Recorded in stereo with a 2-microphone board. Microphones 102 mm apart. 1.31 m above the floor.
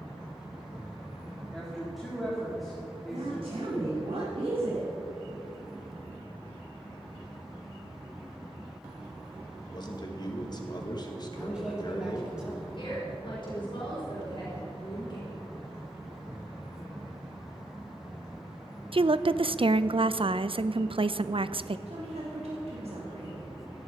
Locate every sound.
1.5 s a woman speaking: centre (ahead or behind), 2.5 m
3.1 s a woman speaking: 65° right (ahead or behind), 3.5 m
9.7 s a man speaking: 45° left (ahead or behind), 2 m
11.4 s a man speaking: 10° right (ahead or behind), 3.5 m
12.8 s a woman speaking: 50° left (ahead or behind), 4 m
18.9 s a woman speaking: 60° right (ahead or behind), 0.5 m
21.9 s a woman speaking: 85° right, 3 m